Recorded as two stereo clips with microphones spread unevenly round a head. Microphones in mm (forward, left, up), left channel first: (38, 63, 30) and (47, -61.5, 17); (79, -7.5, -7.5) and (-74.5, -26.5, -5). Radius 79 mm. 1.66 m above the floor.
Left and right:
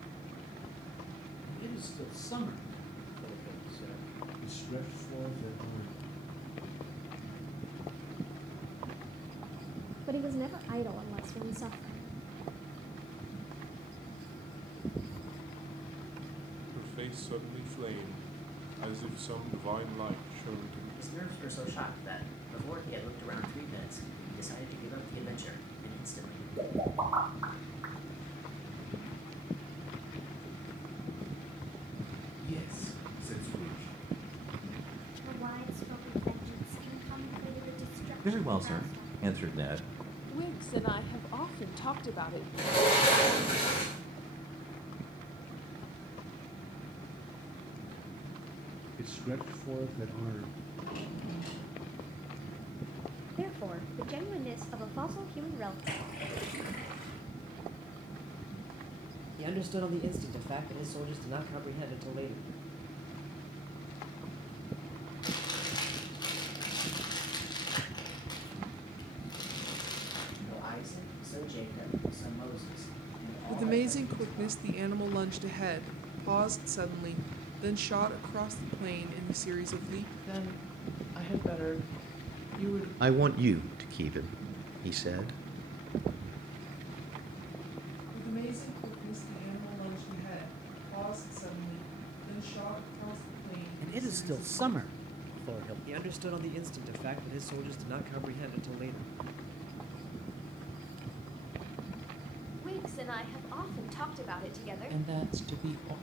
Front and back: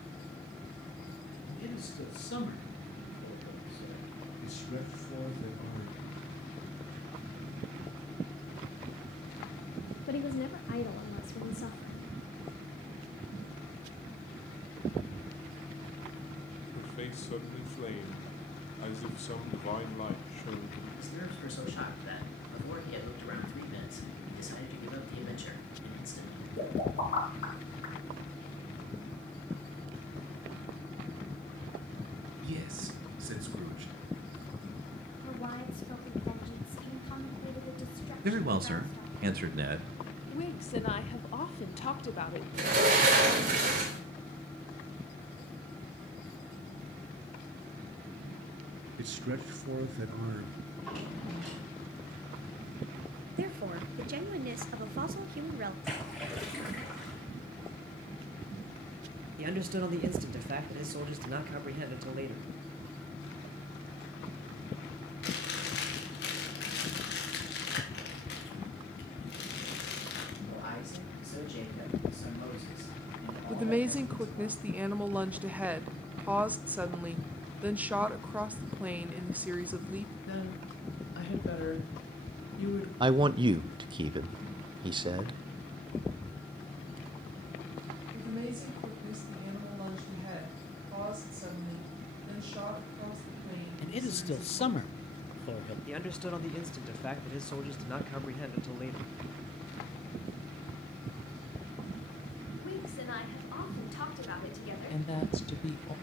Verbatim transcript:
It is still summer. It's right before the But he was never idle unless when suffering. Her face suddenly flamed, as if some divine light shone. His nerves were so shocked that, before he had looked around three minutes, he decided to give up the adventure an instant. Yes, said Scrooge. A wide-spoken vengeance contemplated the destruction. Very well, sir, answered Ned. Wiggs and I have often talked about it. It stretched forth an arm. Therefore, the genuineness of a fossil human relic. He understood on the instant a fact that his soldiers did not comprehend until later. With amazing quickness, the animal lunged ahead, paused suddenly, then shot across the plain in a series of leaps. Then I had better. You would. I want you to keep him, he said. With amazing quickness, the animal lunged ahead, paused suddenly, then shot across the plain. And it is still summer for him. He understood on the instant the fact that his soldiers did not comprehend until later. Wiggs and I have often talked about it together. And that's to be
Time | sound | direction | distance
1.5 | a man speaking | 50° left | 2 m
4.4 | a man speaking | 60° left | 3 m
10.1 | a woman speaking | 20° right | 0.6 m
16.8 | a man speaking | 40° right | 1.5 m
21.0 | a man speaking | 25° left | 3.5 m
26.6 | a pop | 20° right | 5.5 m
32.4 | a man speaking | 170° left | 1.6 m
35.2 | a woman speaking | 50° right | 2.5 m
38.2 | a man speaking | 160° right | 0.9 m
40.3 | a woman speaking | 50° left | 0.7 m
42.5 | a sliding door | 150° left | 2.5 m
49.0 | a man speaking | 170° right | 0.7 m
50.7 | a drawer | 95° left | 6.5 m
53.4 | a woman speaking | 170° right | 0.8 m
55.8 | a splash | 95° left | 6.5 m
59.4 | a man speaking | 150° right | 1.2 m
65.2 | chewing | 35° left | 1.9 m
70.5 | a man speaking | 35° left | 3.5 m
73.5 | a woman speaking | 90° right | 0.6 m
80.3 | a woman speaking | 15° left | 2.0 m
83.0 | a man speaking | 115° right | 0.6 m
88.1 | a woman speaking | 125° left | 6 m
93.8 | a man speaking | 20° right | 0.5 m
95.9 | a man speaking | 75° right | 1.0 m
102.6 | a woman speaking | 10° left | 1.9 m
104.9 | a woman speaking | 45° right | 1.1 m